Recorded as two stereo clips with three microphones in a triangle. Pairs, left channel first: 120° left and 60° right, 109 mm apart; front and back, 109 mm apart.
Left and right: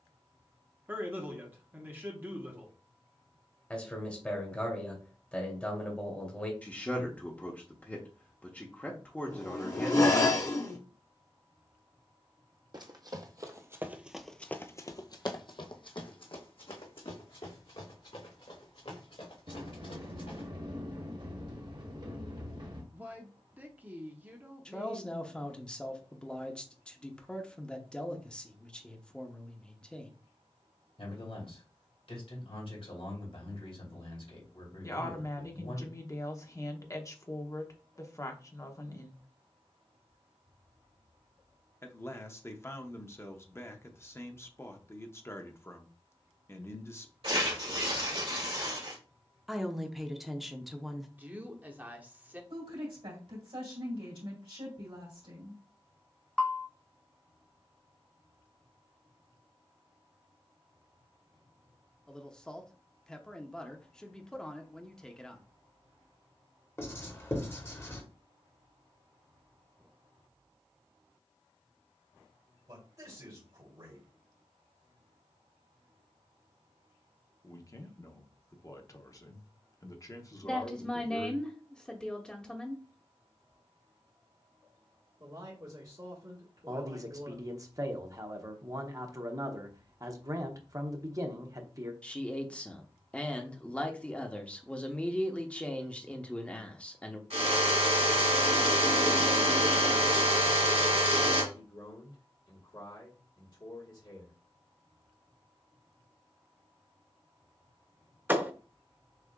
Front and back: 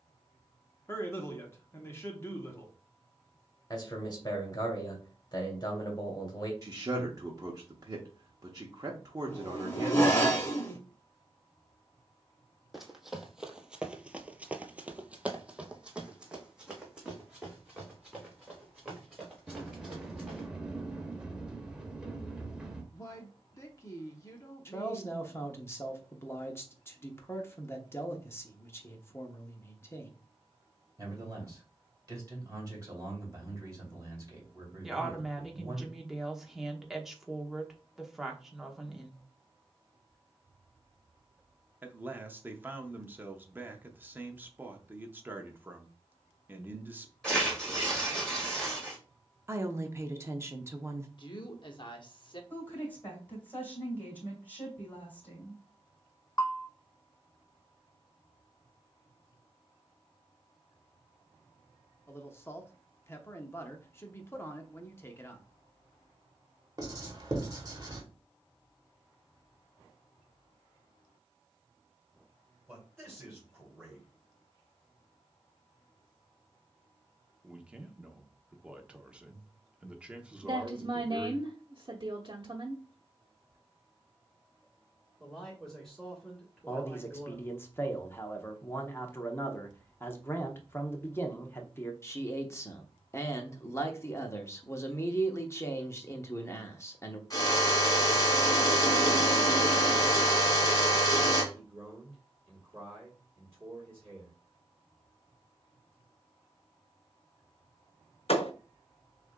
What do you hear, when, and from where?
0.9 s a man speaking: 20° right, 1.2 m
3.7 s a man speaking: 50° left, 1.3 m
6.6 s a man speaking: straight behind, 0.8 m
9.3 s a zipper: 65° left, 1.0 m
12.7 s running footsteps: 95° right, 1.0 m; by 20.5 s 95° left, 3.5 m
19.5 s a sliding door: 100° right, 0.9 m
22.9 s a woman speaking: 5° right, 0.7 m
24.6 s a man speaking: 45° left, 0.8 m
31.0 s a man speaking: 125° left, 2.5 m
34.8 s a woman speaking: 95° left, 0.9 m
41.8 s a man speaking: 140° left, 0.7 m
47.2 s tearing paper: 85° right, 2 m
49.5 s a woman speaking: 145° right, 0.7 m
51.2 s a woman speaking: 10° left, 1.0 m
52.5 s a woman speaking: 70° right, 2.5 m
56.4 s a bell: 40° left, 0.6 m
62.1 s a man speaking: 45° left, 0.7 m
66.8 s writing: 165° left, 1.4 m
72.7 s a man speaking: 95° right, 2 m
77.4 s a man speaking: 110° left, 0.8 m
80.4 s a woman speaking: 160° right, 0.9 m
85.2 s a man speaking: 85° right, 1.8 m
86.7 s a man speaking: 50° right, 0.7 m
92.0 s a man speaking: 50° left, 0.9 m
97.3 s a drill: 55° right, 1.8 m
101.5 s a man speaking: 125° left, 1.8 m
108.3 s a thud: 10° left, 0.6 m